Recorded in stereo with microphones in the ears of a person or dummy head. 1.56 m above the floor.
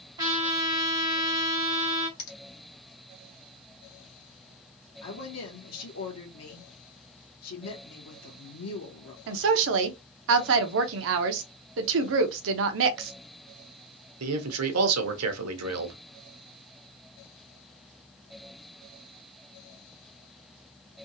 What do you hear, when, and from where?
0.2 s a trumpet: 20° right (ahead or behind), 2 m
2.2 s a finger snap: 45° left (ahead or behind), 1.7 m
5.0 s a woman speaking: 80° left, 1.0 m
9.3 s a woman speaking: 70° right (ahead or behind), 0.8 m
14.2 s a man speaking: 85° right, 1.0 m